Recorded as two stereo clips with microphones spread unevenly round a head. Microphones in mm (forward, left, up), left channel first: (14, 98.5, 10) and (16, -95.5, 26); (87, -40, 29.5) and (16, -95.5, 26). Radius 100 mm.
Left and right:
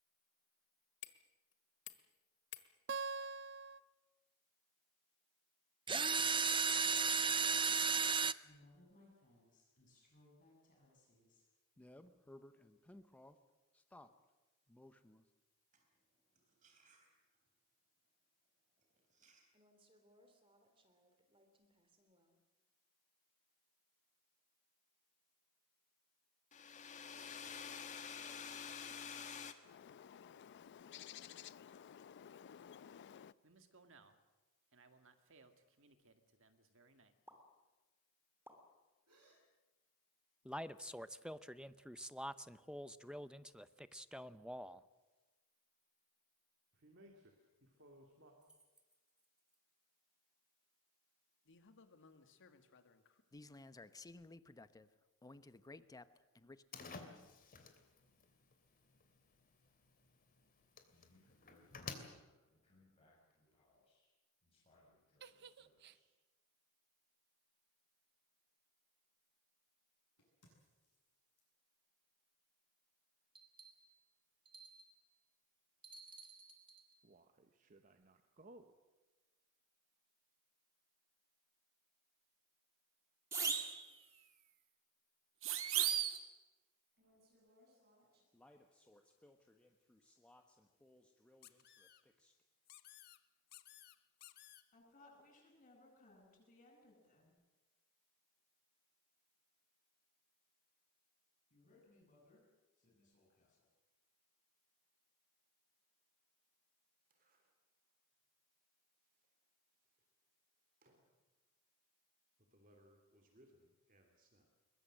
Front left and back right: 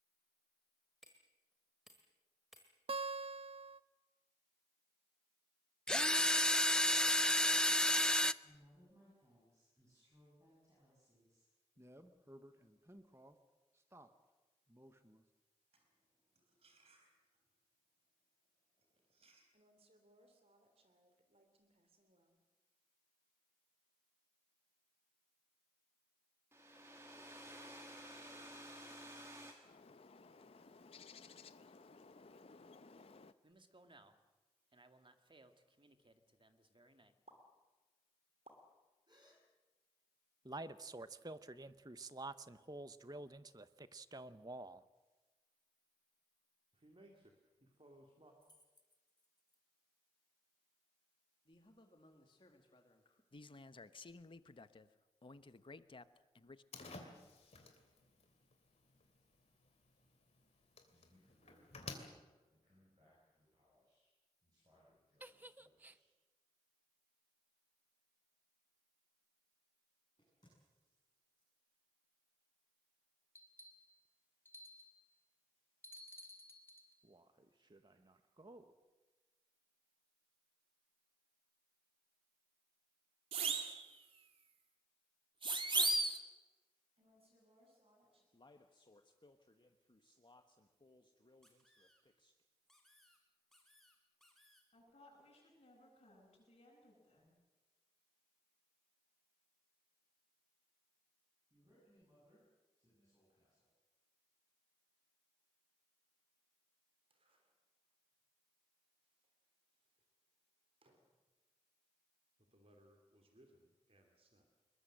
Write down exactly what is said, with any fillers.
Destroyed vitalices. Neb, Herbert, and Pencroft stopped, motionless. And when Sir Bors saw that child, it liked him passing well. We must go now, and I will not fail to communicate it to them this very night. Light of sorts filtered in through slots and holes drilled into the thick stone wall. If he makes it, he follows much. The hubbub among the servants rather increased. These lands are exceedingly productive, owing to the great depth and rich... Why should I not go? Light of sorts filtered in through slots and holes drilled into the thick stone. I thought we should never come to the end of them. You heard me, Mother, said Miss Oldcastle. But the letter was written and sent.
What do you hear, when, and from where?
1.0 s hammering: 125° left, 1.4 m
2.9 s a guitar: 130° right, 0.6 m
5.9 s a drill: 40° right, 0.6 m
8.4 s a woman speaking: 145° left, 7.5 m
11.8 s a man speaking: 165° left, 1.1 m
15.7 s cutlery clinking: 145° right, 4 m
19.5 s a woman speaking: 155° right, 3.5 m
26.5 s a hair dryer: 145° left, 1.3 m
29.6 s a bird: 65° left, 0.5 m
33.4 s a man speaking: 115° right, 2 m
37.3 s a pop: 170° right, 3 m
39.1 s a gasp: 105° right, 7 m
40.5 s a man speaking: straight behind, 0.6 m
46.7 s a man speaking: 125° right, 2.5 m
48.4 s keys jangling: 5° right, 2.5 m
51.5 s a man speaking: 85° left, 2 m
53.3 s a man speaking: 25° left, 1.1 m
56.7 s a door slam: 45° left, 3 m
60.9 s a man speaking: 155° left, 7.5 m
65.2 s a giggle: 80° right, 0.9 m
70.2 s a crack: 105° left, 8.5 m
73.3 s a bell: 25° right, 5 m
77.0 s a man speaking: 135° right, 1.2 m
83.3 s a siren: 165° right, 2 m; by 86.2 s 100° right, 2.0 m
87.0 s a woman speaking: 135° right, 9 m
88.3 s a man speaking: 10° left, 1.4 m
91.4 s a squeak: 125° left, 1.2 m
94.7 s a woman speaking: 40° left, 10 m
101.5 s a man speaking: 145° left, 10 m
107.1 s a zipper: 140° right, 4 m
112.4 s a man speaking: 140° right, 2.5 m